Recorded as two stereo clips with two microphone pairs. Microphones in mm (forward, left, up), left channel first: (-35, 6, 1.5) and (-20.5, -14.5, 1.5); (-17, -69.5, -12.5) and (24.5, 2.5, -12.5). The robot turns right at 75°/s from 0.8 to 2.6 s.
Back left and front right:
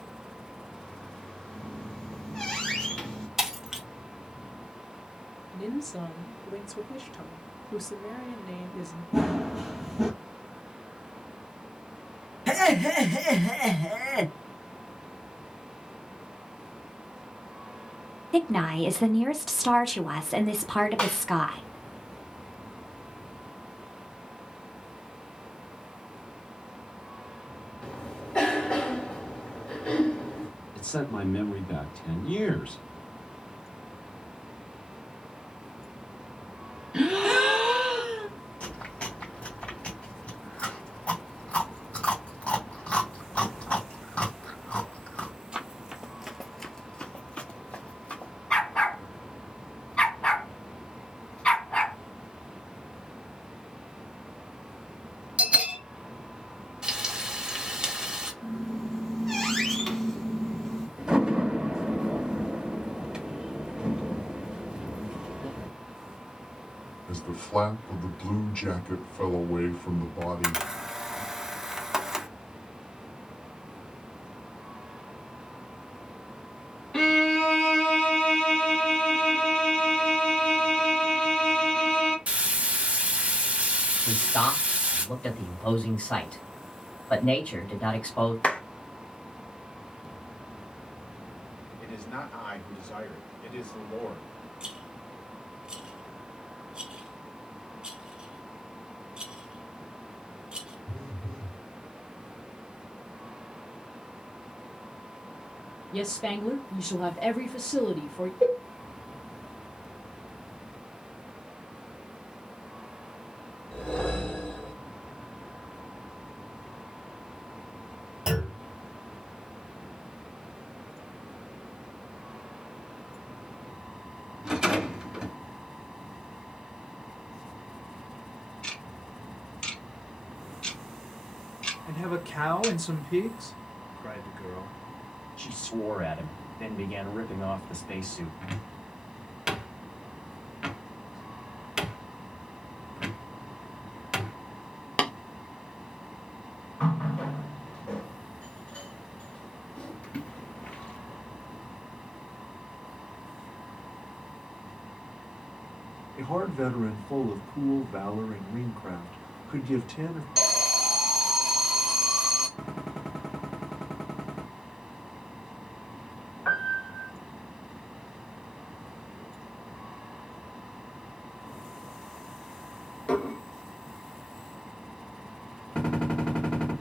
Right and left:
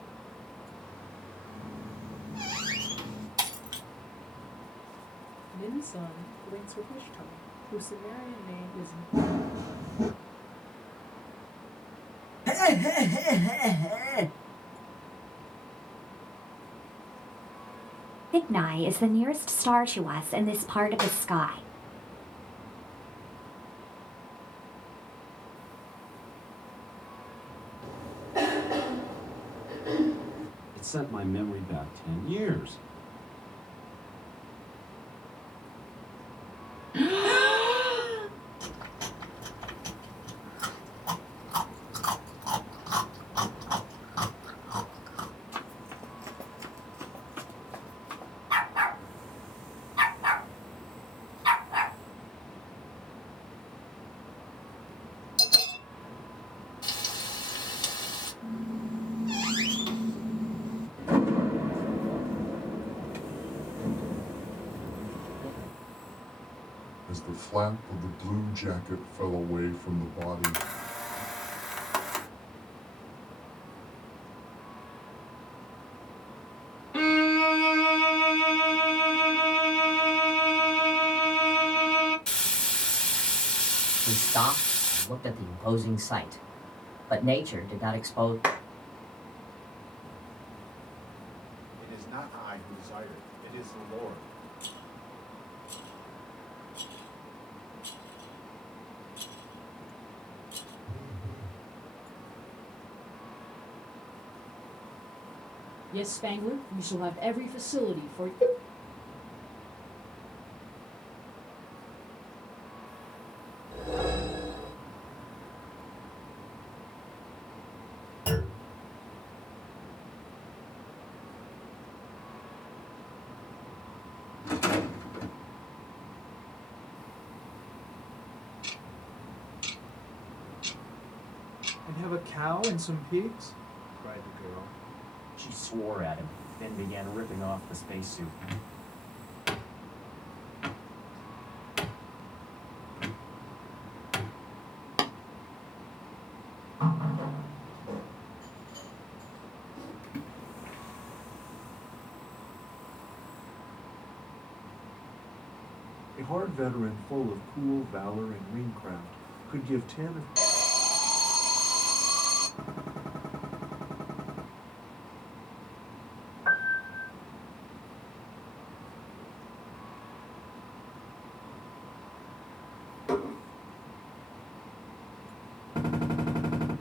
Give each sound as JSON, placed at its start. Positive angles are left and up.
{"t": 1.5, "sound": "a squeak", "azimuth_deg": -15, "distance_m": 1.3}
{"t": 3.4, "sound": "breaking glass", "azimuth_deg": 20, "distance_m": 0.9}
{"t": 5.5, "sound": "a woman speaking", "azimuth_deg": -160, "distance_m": 0.6}
{"t": 9.1, "sound": "running footsteps", "azimuth_deg": 25, "distance_m": 0.8}
{"t": 12.5, "sound": "laughter", "azimuth_deg": -145, "distance_m": 1.0}
{"t": 18.3, "sound": "a woman speaking", "azimuth_deg": 20, "distance_m": 0.6}
{"t": 21.0, "sound": "a snare drum", "azimuth_deg": 95, "distance_m": 2.5}
{"t": 27.8, "sound": "a cough", "azimuth_deg": 95, "distance_m": 2.0}
{"t": 30.8, "sound": "a man speaking", "azimuth_deg": 120, "distance_m": 1.2}
{"t": 36.9, "sound": "a gasp", "azimuth_deg": -10, "distance_m": 0.9}
{"t": 38.6, "sound": "chewing", "azimuth_deg": 95, "distance_m": 2.0}
{"t": 45.5, "sound": "running footsteps", "azimuth_deg": -5, "distance_m": 1.1}
{"t": 48.5, "sound": "a dog barking", "azimuth_deg": 80, "distance_m": 1.4}
{"t": 55.4, "sound": "a bell", "azimuth_deg": -90, "distance_m": 1.2}
{"t": 56.8, "sound": "frying", "azimuth_deg": -110, "distance_m": 0.8}
{"t": 58.4, "sound": "a squeak", "azimuth_deg": 45, "distance_m": 1.0}
{"t": 61.0, "sound": "a door slam", "azimuth_deg": 0, "distance_m": 1.0}
{"t": 67.1, "sound": "a man speaking", "azimuth_deg": 85, "distance_m": 1.8}
{"t": 70.2, "sound": "a camera shutter", "azimuth_deg": -30, "distance_m": 0.5}
{"t": 76.9, "sound": "a violin", "azimuth_deg": 170, "distance_m": 1.3}
{"t": 82.3, "sound": "frying", "azimuth_deg": -40, "distance_m": 0.9}
{"t": 84.0, "sound": "a man speaking", "azimuth_deg": 100, "distance_m": 2.0}
{"t": 88.4, "sound": "a clap", "azimuth_deg": 130, "distance_m": 0.9}
{"t": 91.8, "sound": "a man speaking", "azimuth_deg": 85, "distance_m": 1.6}
{"t": 94.6, "sound": "a rattle", "azimuth_deg": -70, "distance_m": 1.5}
{"t": 100.9, "sound": "a phone buzzing", "azimuth_deg": 85, "distance_m": 0.6}
{"t": 105.9, "sound": "a woman speaking", "azimuth_deg": 65, "distance_m": 0.7}
{"t": 108.4, "sound": "a cowbell", "azimuth_deg": -45, "distance_m": 1.4}
{"t": 113.7, "sound": "a whoosh", "azimuth_deg": 110, "distance_m": 2.0}
{"t": 118.3, "sound": "a clunk", "azimuth_deg": 0, "distance_m": 1.9}
{"t": 124.5, "sound": "a rattle", "azimuth_deg": -95, "distance_m": 1.3}
{"t": 128.6, "sound": "ticking", "azimuth_deg": 70, "distance_m": 1.3}
{"t": 131.8, "sound": "a man speaking", "azimuth_deg": 50, "distance_m": 0.8}
{"t": 135.4, "sound": "a man speaking", "azimuth_deg": 115, "distance_m": 1.6}
{"t": 138.4, "sound": "a cupboard door", "azimuth_deg": -25, "distance_m": 0.5}
{"t": 145.0, "sound": "tapping", "azimuth_deg": 105, "distance_m": 0.5}
{"t": 146.8, "sound": "a running tap", "azimuth_deg": 90, "distance_m": 1.2}
{"t": 150.0, "sound": "a splash", "azimuth_deg": 125, "distance_m": 1.7}
{"t": 156.2, "sound": "a man speaking", "azimuth_deg": -15, "distance_m": 1.2}
{"t": 160.4, "sound": "an alarm", "azimuth_deg": -15, "distance_m": 1.2}
{"t": 162.6, "sound": "a gunshot", "azimuth_deg": 30, "distance_m": 0.7}
{"t": 166.4, "sound": "a piano", "azimuth_deg": 80, "distance_m": 1.7}
{"t": 173.1, "sound": "dishes clattering", "azimuth_deg": 150, "distance_m": 0.8}
{"t": 175.8, "sound": "a gunshot", "azimuth_deg": 85, "distance_m": 1.8}